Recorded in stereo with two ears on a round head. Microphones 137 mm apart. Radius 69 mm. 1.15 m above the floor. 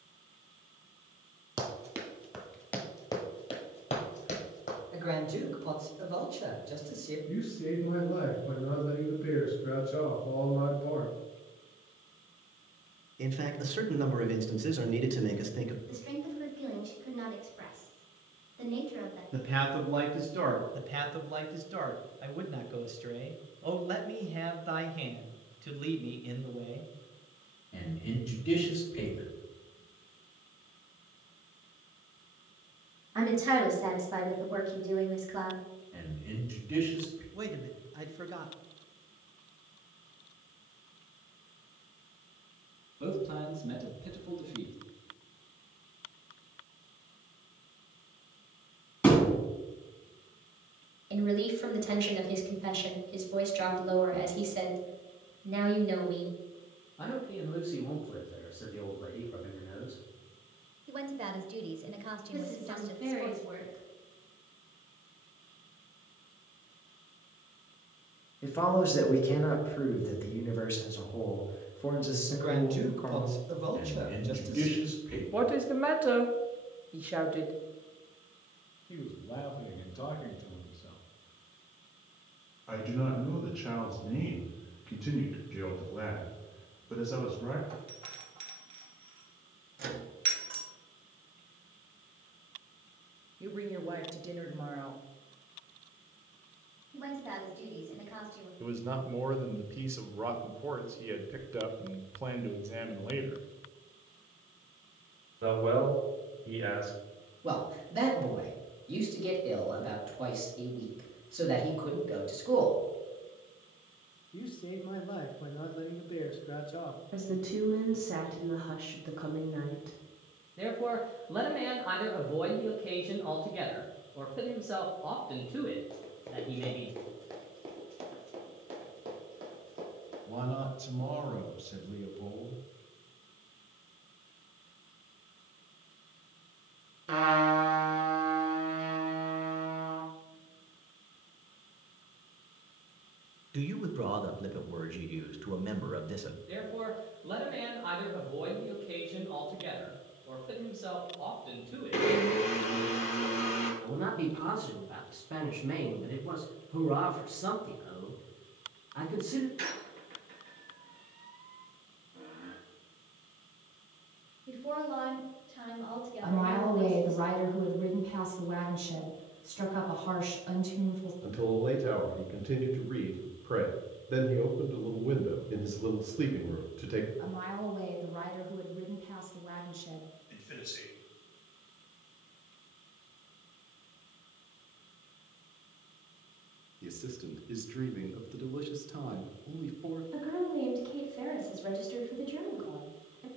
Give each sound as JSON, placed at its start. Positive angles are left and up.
{"t": 1.6, "sound": "running footsteps", "side_deg": -30, "distance_m": 1.5}
{"t": 4.9, "sound": "a man speaking", "side_deg": -75, "distance_m": 3.0}
{"t": 7.3, "sound": "a man speaking", "side_deg": 75, "distance_m": 1.6}
{"t": 13.2, "sound": "a man speaking", "side_deg": -50, "distance_m": 0.9}
{"t": 15.9, "sound": "a woman speaking", "side_deg": -85, "distance_m": 1.7}
{"t": 19.3, "sound": "a man speaking", "side_deg": -70, "distance_m": 0.8}
{"t": 20.7, "sound": "a man speaking", "side_deg": -50, "distance_m": 1.0}
{"t": 27.7, "sound": "a man speaking", "side_deg": 40, "distance_m": 2.0}
{"t": 33.1, "sound": "a woman speaking", "side_deg": -25, "distance_m": 1.8}
{"t": 35.9, "sound": "a man speaking", "side_deg": -15, "distance_m": 1.9}
{"t": 37.3, "sound": "a man speaking", "side_deg": -25, "distance_m": 0.7}
{"t": 43.0, "sound": "a man speaking", "side_deg": -60, "distance_m": 2.0}
{"t": 49.0, "sound": "a thud", "side_deg": 10, "distance_m": 1.6}
{"t": 51.1, "sound": "a woman speaking", "side_deg": -80, "distance_m": 2.0}
{"t": 57.0, "sound": "a man speaking", "side_deg": 15, "distance_m": 1.3}
{"t": 60.9, "sound": "a woman speaking", "side_deg": -40, "distance_m": 0.8}
{"t": 62.3, "sound": "a woman speaking", "side_deg": -25, "distance_m": 2.5}
{"t": 68.4, "sound": "a man speaking", "side_deg": 15, "distance_m": 1.2}
{"t": 72.3, "sound": "a man speaking", "side_deg": -50, "distance_m": 1.0}
{"t": 73.7, "sound": "a man speaking", "side_deg": -10, "distance_m": 2.5}
{"t": 75.3, "sound": "a woman speaking", "side_deg": -10, "distance_m": 0.9}
{"t": 78.9, "sound": "a man speaking", "side_deg": 25, "distance_m": 1.2}
{"t": 82.7, "sound": "a man speaking", "side_deg": 0, "distance_m": 1.3}
{"t": 87.7, "sound": "a doorbell", "side_deg": -35, "distance_m": 0.9}
{"t": 89.8, "sound": "a microwave", "side_deg": -65, "distance_m": 0.9}
{"t": 93.4, "sound": "a woman speaking", "side_deg": -20, "distance_m": 1.0}
{"t": 96.9, "sound": "a woman speaking", "side_deg": -15, "distance_m": 3.0}
{"t": 98.6, "sound": "a man speaking", "side_deg": -20, "distance_m": 0.7}
{"t": 105.4, "sound": "a man speaking", "side_deg": -85, "distance_m": 2.0}
{"t": 107.4, "sound": "a man speaking", "side_deg": -35, "distance_m": 2.5}
{"t": 114.3, "sound": "a man speaking", "side_deg": 35, "distance_m": 0.7}
{"t": 117.1, "sound": "a woman speaking", "side_deg": -65, "distance_m": 0.9}
{"t": 120.6, "sound": "a man speaking", "side_deg": -10, "distance_m": 1.0}
{"t": 125.9, "sound": "running footsteps", "side_deg": 30, "distance_m": 1.2}
{"t": 130.3, "sound": "a man speaking", "side_deg": -45, "distance_m": 1.1}
{"t": 137.1, "sound": "a trumpet", "side_deg": -40, "distance_m": 1.3}
{"t": 143.5, "sound": "a man speaking", "side_deg": -45, "distance_m": 0.8}
{"t": 146.5, "sound": "a man speaking", "side_deg": -75, "distance_m": 2.5}
{"t": 151.9, "sound": "a blender", "side_deg": 45, "distance_m": 1.1}
{"t": 153.8, "sound": "a man speaking", "side_deg": -65, "distance_m": 1.0}
{"t": 159.6, "sound": "a squeak", "side_deg": -65, "distance_m": 2.5}
{"t": 164.5, "sound": "a woman speaking", "side_deg": -50, "distance_m": 3.0}
{"t": 166.2, "sound": "a woman speaking", "side_deg": -80, "distance_m": 3.0}
{"t": 171.2, "sound": "a man speaking", "side_deg": -45, "distance_m": 0.8}
{"t": 177.2, "sound": "a woman speaking", "side_deg": -50, "distance_m": 1.5}
{"t": 180.3, "sound": "a man speaking", "side_deg": 85, "distance_m": 1.2}
{"t": 186.8, "sound": "a man speaking", "side_deg": -60, "distance_m": 0.9}
{"t": 190.1, "sound": "a woman speaking", "side_deg": -30, "distance_m": 2.5}